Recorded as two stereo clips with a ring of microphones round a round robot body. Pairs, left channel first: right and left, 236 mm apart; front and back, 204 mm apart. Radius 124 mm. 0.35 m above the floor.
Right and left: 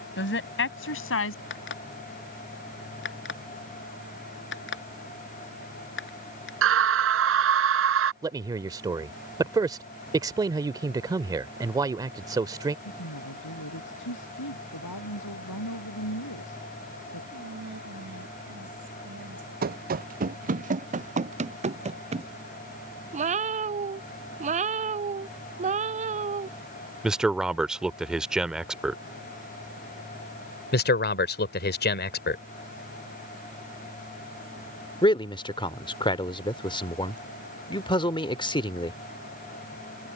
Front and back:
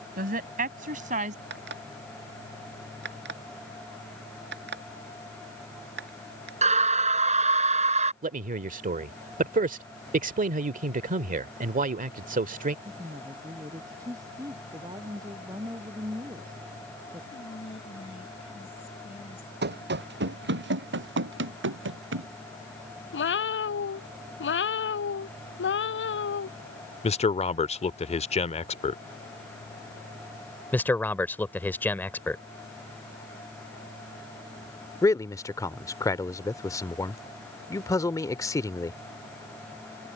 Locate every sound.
0.2 s a woman speaking: 130° right; by 1.4 s 120° right
1.5 s an alarm clock: 135° right
6.6 s a scream: 125° left
8.2 s a man speaking: 155° left
12.8 s a woman speaking: 105° right
17.3 s whispering: 60° left
19.6 s running footsteps: 145° left; by 22.3 s 155° left
23.1 s a cat meowing: 30° left
27.0 s a man speaking: 5° left
30.7 s a man speaking: 80° right
35.0 s a man speaking: 50° right